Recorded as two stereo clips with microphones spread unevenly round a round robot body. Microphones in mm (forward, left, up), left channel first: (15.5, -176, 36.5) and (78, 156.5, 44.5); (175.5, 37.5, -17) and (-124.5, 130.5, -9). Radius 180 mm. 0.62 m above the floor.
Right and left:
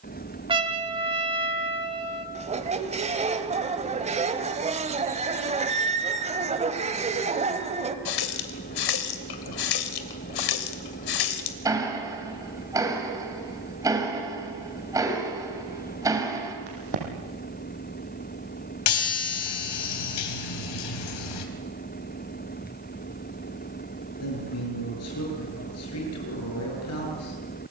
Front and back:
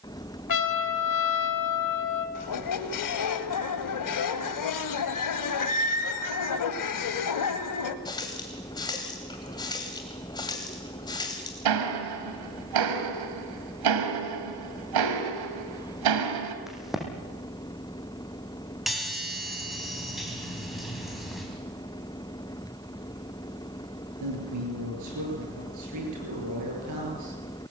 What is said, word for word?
Then the Queen rode swiftly down the street to her royal palace.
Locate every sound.
0.5 s a trumpet: 5° left, 3 m
2.4 s a squeak: 10° left, 1.7 m
8.1 s a running tap: 95° right, 2.5 m
11.7 s ticking: 160° left, 3 m
16.7 s a crack: 75° left, 6.5 m
18.9 s a chime: 105° right, 3.5 m
24.2 s a man speaking: 150° right, 9.5 m